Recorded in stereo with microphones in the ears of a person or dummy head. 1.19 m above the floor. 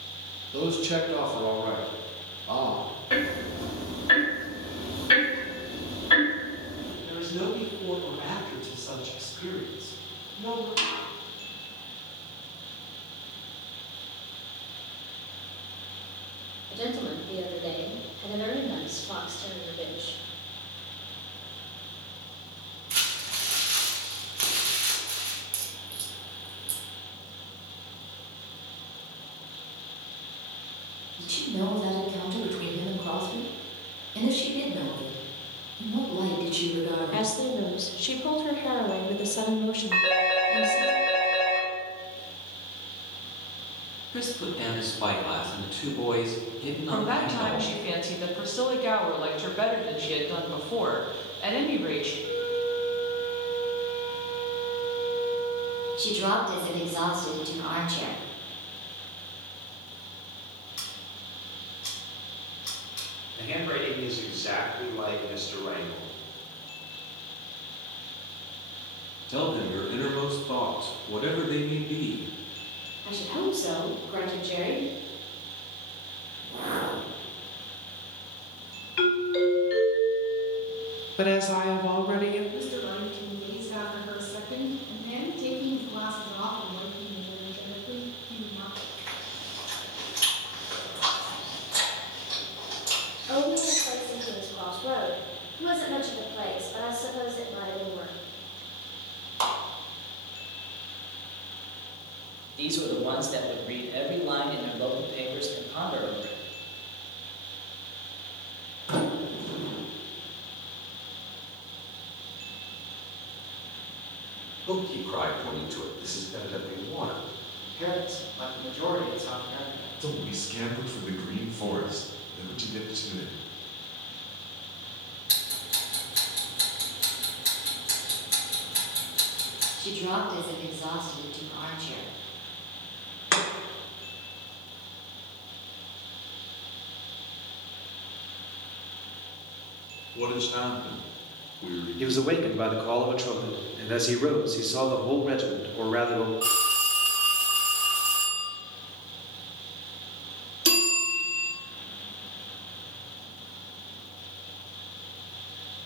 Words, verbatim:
Those checked off are all right. Ah. There is no before or after to such experience. No. A gentleman the other day had an early nice fox terrier bitch. Did she know of that encounter between him and Crawford? And if she did know of it, in what light did she regard it? As they rose, she pulled her hair away with a sudden motion. And said, Chris put down his spyglass, and the two boys didn't know. From that time, she fancied that Priscilla Gower liked her better than she had done before. At any rate, she... She dropped as if exhausted into an armchair. The handwriting is exactly like Mister Wrangle. Tell them your innermost thoughts, whatever they may be. I should hope so, grunted Jerry. But as I have already... Mister Remington gazed after her a second, and then, taking his glasses off and looking at her energetically, he remarked, Oh, we had a place in King's Cross Road. It wasn't much of a place, but I suppose it might have been worth. These were the ones that would read every line in their local papers and ponder over it. Look, he cried, pointing to it. This is evidently water. Parrots, like the majority in South America. Don't we scampered for the green forest, never to get to it. She dropped as if exhausted into an armchair. What has happened? Weary. He was awakened by the call of a trumpet, and as he rose, he saw the whole regiment, or rather...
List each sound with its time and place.
0.5 s a man speaking: 60° right (ahead or behind), 1.0 m
3.1 s ticking: 25° left (ahead or behind), 1.0 m
7.0 s a man speaking: 20° right (ahead or behind), 1.6 m
10.8 s a snare drum: 65° right (ahead or behind), 1.2 m
16.7 s a woman speaking: 10° left (ahead or behind), 1.8 m
22.9 s crumpling: 35° right (ahead or behind), 0.6 m
25.5 s a crack: 20° right (ahead or behind), 0.6 m
31.2 s a woman speaking: 30° right (ahead or behind), 1.4 m
37.1 s a woman speaking: 50° left (ahead or behind), 0.5 m
39.9 s a phone ringing: 5° right (ahead or behind), 1.1 m
44.1 s a man speaking: 20° left (ahead or behind), 0.7 m
46.9 s a woman speaking: 5° left (ahead or behind), 0.7 m
52.2 s a flute: 70° right (ahead or behind), 1.0 m
56.0 s a woman speaking: 20° right (ahead or behind), 1.1 m
60.8 s scissors: 50° left (ahead or behind), 1.4 m
63.4 s a man speaking: 30° left (ahead or behind), 1.9 m
69.3 s a man speaking: 25° left (ahead or behind), 0.6 m
73.0 s a woman speaking: 40° left (ahead or behind), 2.0 m
76.4 s a whoosh: 35° right (ahead or behind), 0.7 m
79.0 s a doorbell: 55° left (ahead or behind), 0.8 m
81.2 s a woman speaking: 45° left (ahead or behind), 0.5 m
82.5 s a woman speaking: 30° right (ahead or behind), 1.0 m
88.8 s chewing: 10° right (ahead or behind), 1.8 m
93.3 s a woman speaking: 45° left (ahead or behind), 1.9 m
99.4 s a clap: 65° right (ahead or behind), 1.2 m
102.6 s a man speaking: 50° right (ahead or behind), 0.9 m
108.9 s a sliding door: 70° right (ahead or behind), 1.5 m
114.7 s a man speaking: centre (ahead or behind), 1.4 m
117.6 s a man speaking: 40° left (ahead or behind), 2.0 m
120.0 s a man speaking: 5° right (ahead or behind), 0.8 m
125.3 s ticking: 40° left (ahead or behind), 1.8 m
129.8 s a woman speaking: 35° right (ahead or behind), 0.8 m
133.3 s chopping: 50° left (ahead or behind), 0.6 m
140.2 s a man speaking: 55° left (ahead or behind), 0.6 m
142.0 s a man speaking: 5° right (ahead or behind), 0.7 m
146.4 s a phone ringing: 20° right (ahead or behind), 1.8 m
150.7 s a bell: 30° right (ahead or behind), 0.7 m